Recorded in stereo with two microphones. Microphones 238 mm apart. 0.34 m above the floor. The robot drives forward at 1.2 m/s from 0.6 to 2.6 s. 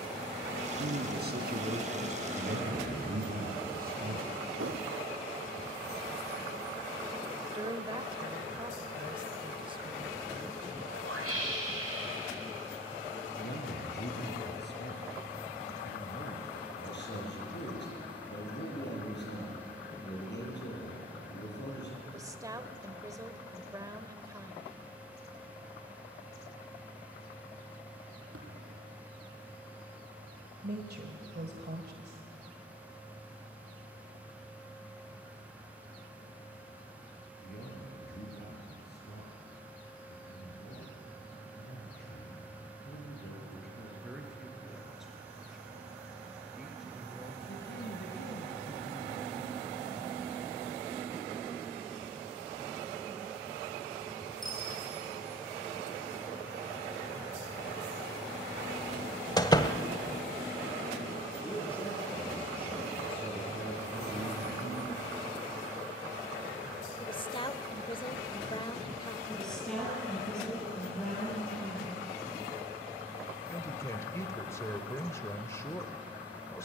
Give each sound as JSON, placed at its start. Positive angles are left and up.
{"t": 0.7, "sound": "a man speaking", "side_deg": -55, "distance_m": 2.5}
{"t": 2.4, "sound": "a man speaking", "side_deg": -45, "distance_m": 5.5}
{"t": 4.6, "sound": "a whoosh", "side_deg": -65, "distance_m": 2.5}
{"t": 7.5, "sound": "a woman speaking", "side_deg": -20, "distance_m": 1.0}
{"t": 10.8, "sound": "a whoosh", "side_deg": -80, "distance_m": 7.5}
{"t": 13.4, "sound": "a man speaking", "side_deg": 50, "distance_m": 4.5}
{"t": 16.8, "sound": "a man speaking", "side_deg": 50, "distance_m": 7.0}
{"t": 22.1, "sound": "a woman speaking", "side_deg": -15, "distance_m": 1.4}
{"t": 28.3, "sound": "tapping", "side_deg": -80, "distance_m": 7.0}
{"t": 30.6, "sound": "a woman speaking", "side_deg": -45, "distance_m": 1.6}
{"t": 37.4, "sound": "a man speaking", "side_deg": 45, "distance_m": 5.5}
{"t": 44.0, "sound": "a man speaking", "side_deg": 0, "distance_m": 4.5}
{"t": 47.5, "sound": "a woman speaking", "side_deg": 55, "distance_m": 2.5}
{"t": 54.4, "sound": "a dropped coin", "side_deg": 20, "distance_m": 6.0}
{"t": 59.4, "sound": "a door slam", "side_deg": 20, "distance_m": 1.2}
{"t": 61.4, "sound": "a man speaking", "side_deg": 25, "distance_m": 9.0}
{"t": 67.0, "sound": "a woman speaking", "side_deg": 20, "distance_m": 0.9}
{"t": 69.3, "sound": "a woman speaking", "side_deg": 5, "distance_m": 9.5}
{"t": 73.5, "sound": "a man speaking", "side_deg": 10, "distance_m": 1.0}